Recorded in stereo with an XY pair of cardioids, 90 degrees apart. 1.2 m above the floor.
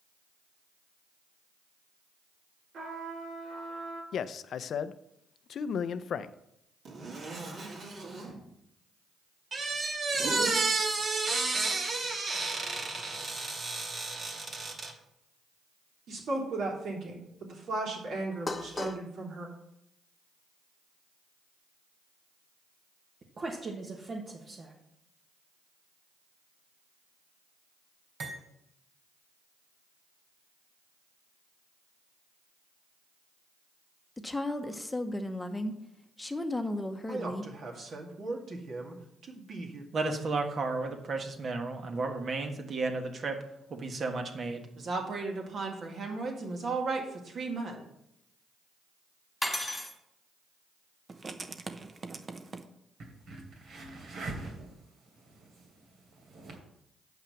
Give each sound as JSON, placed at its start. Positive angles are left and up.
{"t": 2.7, "sound": "a trumpet", "azimuth_deg": -65, "distance_m": 3.0}
{"t": 4.1, "sound": "a man speaking", "azimuth_deg": 65, "distance_m": 0.5}
{"t": 6.8, "sound": "a zipper", "azimuth_deg": -60, "distance_m": 2.5}
{"t": 9.5, "sound": "a squeak", "azimuth_deg": -45, "distance_m": 1.9}
{"t": 16.1, "sound": "a woman speaking", "azimuth_deg": -70, "distance_m": 3.0}
{"t": 18.5, "sound": "dishes clattering", "azimuth_deg": 30, "distance_m": 0.8}
{"t": 23.2, "sound": "a woman speaking", "azimuth_deg": -45, "distance_m": 1.5}
{"t": 28.2, "sound": "cutlery clinking", "azimuth_deg": -60, "distance_m": 3.0}
{"t": 34.2, "sound": "a woman speaking", "azimuth_deg": 15, "distance_m": 1.0}
{"t": 37.1, "sound": "a man speaking", "azimuth_deg": -55, "distance_m": 2.0}
{"t": 39.9, "sound": "a man speaking", "azimuth_deg": -45, "distance_m": 1.4}
{"t": 44.8, "sound": "a woman speaking", "azimuth_deg": -55, "distance_m": 2.5}
{"t": 49.4, "sound": "cutlery clinking", "azimuth_deg": 5, "distance_m": 1.9}
{"t": 51.1, "sound": "writing", "azimuth_deg": -30, "distance_m": 0.8}
{"t": 53.0, "sound": "a crack", "azimuth_deg": -70, "distance_m": 2.5}